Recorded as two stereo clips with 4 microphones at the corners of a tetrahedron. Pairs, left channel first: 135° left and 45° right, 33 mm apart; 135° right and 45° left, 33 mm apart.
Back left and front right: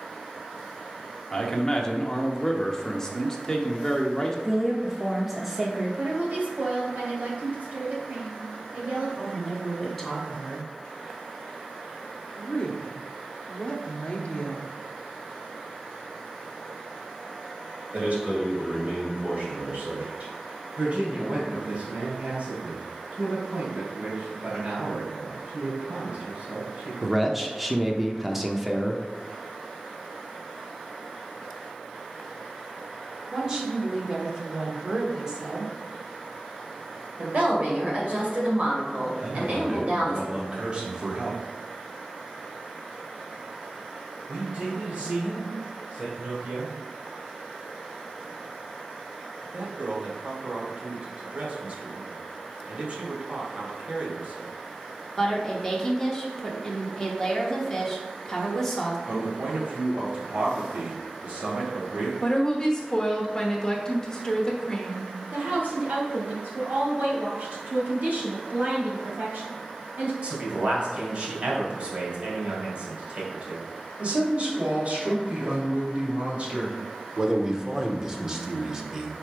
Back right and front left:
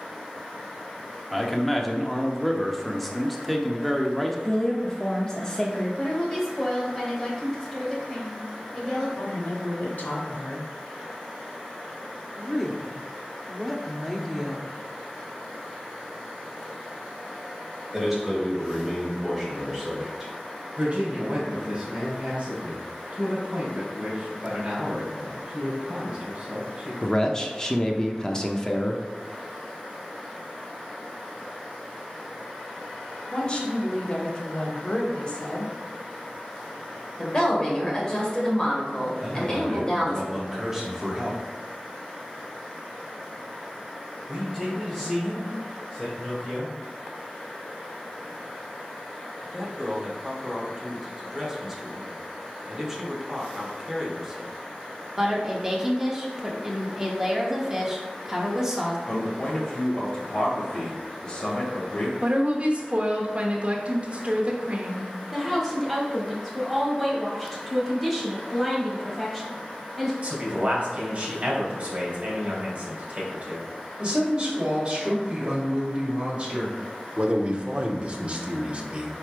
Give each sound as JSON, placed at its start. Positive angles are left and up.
{"t": 1.3, "sound": "a man speaking", "azimuth_deg": 140, "distance_m": 0.8}
{"t": 4.5, "sound": "a woman speaking", "azimuth_deg": -120, "distance_m": 1.0}
{"t": 6.0, "sound": "a woman speaking", "azimuth_deg": -55, "distance_m": 2.5}
{"t": 9.2, "sound": "a woman speaking", "azimuth_deg": -135, "distance_m": 2.5}
{"t": 12.4, "sound": "a woman speaking", "azimuth_deg": 145, "distance_m": 0.9}
{"t": 17.9, "sound": "a man speaking", "azimuth_deg": -30, "distance_m": 2.5}
{"t": 20.8, "sound": "a man speaking", "azimuth_deg": 0, "distance_m": 3.0}
{"t": 27.0, "sound": "a man speaking", "azimuth_deg": -115, "distance_m": 0.7}
{"t": 33.3, "sound": "a woman speaking", "azimuth_deg": -95, "distance_m": 1.4}
{"t": 37.2, "sound": "a woman speaking", "azimuth_deg": -65, "distance_m": 2.0}
{"t": 39.2, "sound": "a man speaking", "azimuth_deg": -15, "distance_m": 1.4}
{"t": 44.3, "sound": "a man speaking", "azimuth_deg": -55, "distance_m": 1.5}
{"t": 49.4, "sound": "a man speaking", "azimuth_deg": -25, "distance_m": 1.6}
{"t": 55.2, "sound": "a woman speaking", "azimuth_deg": 75, "distance_m": 1.2}
{"t": 59.1, "sound": "a man speaking", "azimuth_deg": -70, "distance_m": 2.5}
{"t": 62.2, "sound": "a woman speaking", "azimuth_deg": 80, "distance_m": 1.0}
{"t": 65.3, "sound": "a woman speaking", "azimuth_deg": -45, "distance_m": 2.5}
{"t": 70.2, "sound": "a man speaking", "azimuth_deg": 0, "distance_m": 2.5}
{"t": 74.0, "sound": "a man speaking", "azimuth_deg": -5, "distance_m": 2.5}
{"t": 77.2, "sound": "a man speaking", "azimuth_deg": 20, "distance_m": 0.9}